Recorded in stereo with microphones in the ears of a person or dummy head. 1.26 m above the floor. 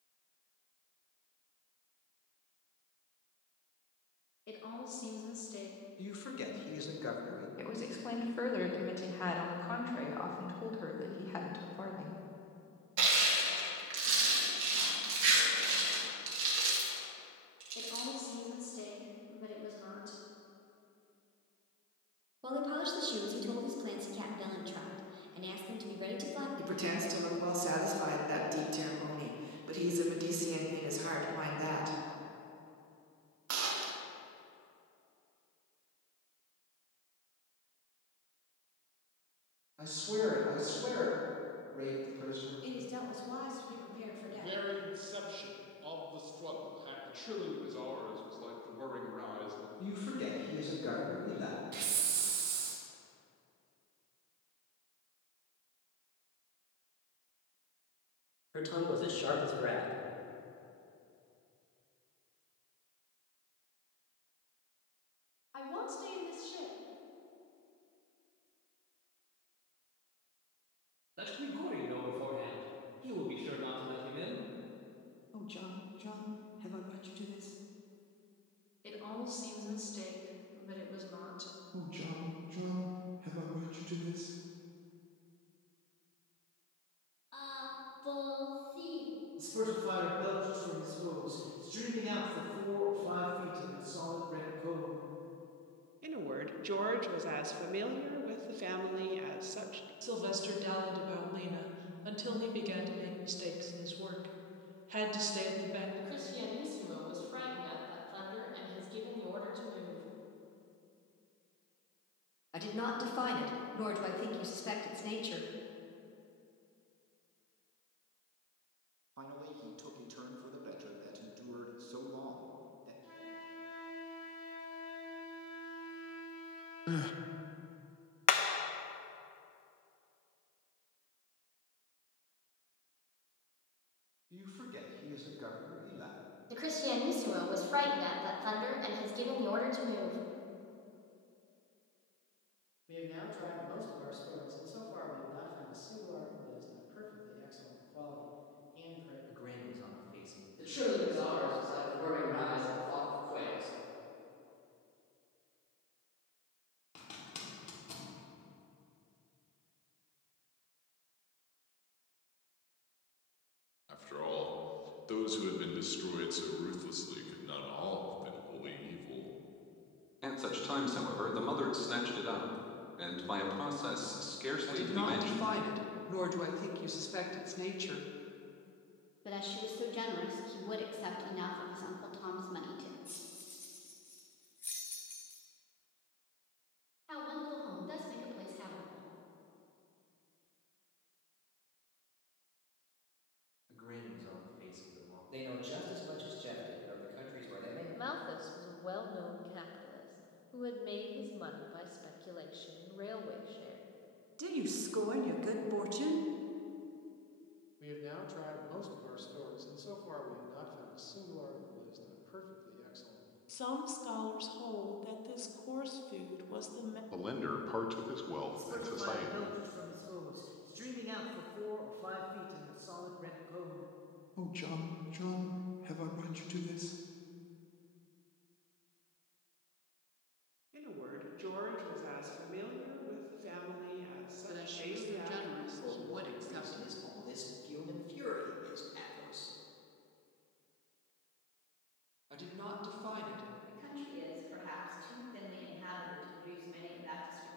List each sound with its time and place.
4.5 s a woman speaking: 60° left (ahead or behind), 1.4 m
6.0 s a man speaking: 70° left (ahead or behind), 1.2 m
7.6 s a woman speaking: 20° left (ahead or behind), 1.0 m
13.0 s crushing: 75° right (ahead or behind), 1.7 m
17.8 s a woman speaking: 75° left (ahead or behind), 1.2 m
22.4 s a woman speaking: 25° right (ahead or behind), 1.2 m
26.6 s a woman speaking: 60° right (ahead or behind), 1.2 m
33.5 s a gunshot: 85° right, 0.7 m
39.8 s a woman speaking: 15° right (ahead or behind), 1.9 m
42.6 s a woman speaking: 80° left, 2.5 m
44.3 s a man speaking: 30° right (ahead or behind), 1.0 m
47.0 s a man speaking: 5° right (ahead or behind), 1.3 m
49.8 s a man speaking: 70° left (ahead or behind), 1.5 m
51.7 s a hiss: 55° right (ahead or behind), 0.8 m
58.5 s a man speaking: 75° left (ahead or behind), 1.7 m
65.5 s a woman speaking: 70° left (ahead or behind), 1.9 m
71.2 s a man speaking: 40° right (ahead or behind), 0.6 m
75.3 s a man speaking: 35° left (ahead or behind), 1.2 m
78.8 s a woman speaking: 10° left (ahead or behind), 2 m
81.7 s a man speaking: 40° right (ahead or behind), 0.7 m
87.3 s singing: 35° left (ahead or behind), 1.6 m
89.4 s a man speaking: 45° right (ahead or behind), 1.0 m
96.0 s a woman speaking: 50° right (ahead or behind), 0.6 m
100.0 s a woman speaking: 45° right (ahead or behind), 0.8 m
106.0 s a woman speaking: 30° right (ahead or behind), 2 m
112.5 s a woman speaking: 15° left (ahead or behind), 1.5 m
119.2 s a man speaking: 85° right, 0.7 m
123.0 s a flute: 10° right (ahead or behind), 2 m
126.9 s crying: 25° left (ahead or behind), 0.5 m
128.3 s hammering: 45° left (ahead or behind), 0.6 m
134.3 s a man speaking: 10° right (ahead or behind), 0.9 m
136.5 s a woman speaking: 20° right (ahead or behind), 1.1 m
142.9 s a man speaking: 80° left, 2 m
149.3 s a man speaking: 70° left (ahead or behind), 2.0 m
150.6 s a man speaking: 45° left (ahead or behind), 2.5 m
156.9 s a zipper: 40° left (ahead or behind), 1.8 m
163.9 s a man speaking: 55° left (ahead or behind), 1.1 m
170.2 s a man speaking: centre (ahead or behind), 1.1 m
174.7 s a woman speaking: 15° left (ahead or behind), 1.1 m
179.2 s a woman speaking: 30° left (ahead or behind), 0.8 m
183.1 s keys jangling: 10° left (ahead or behind), 0.5 m
187.1 s a woman speaking: centre (ahead or behind), 2.5 m
193.7 s a man speaking: 65° left (ahead or behind), 2 m
195.3 s a man speaking: 30° right (ahead or behind), 1.3 m
197.9 s a woman speaking: 25° left (ahead or behind), 0.8 m
204.4 s a woman speaking: 65° right (ahead or behind), 0.6 m
207.8 s a man speaking: 20° left (ahead or behind), 1.3 m
213.5 s a woman speaking: 50° left (ahead or behind), 0.8 m
217.1 s a man speaking: centre (ahead or behind), 0.7 m
218.6 s a man speaking: 15° right (ahead or behind), 0.7 m
224.4 s a man speaking: 45° left (ahead or behind), 0.8 m
230.7 s a woman speaking: 45° right (ahead or behind), 0.7 m
234.5 s a woman speaking: 55° right (ahead or behind), 0.7 m
235.8 s a man speaking: 35° left (ahead or behind), 2 m
242.3 s a woman speaking: 35° right (ahead or behind), 1.4 m
243.7 s a woman speaking: 35° right (ahead or behind), 1.7 m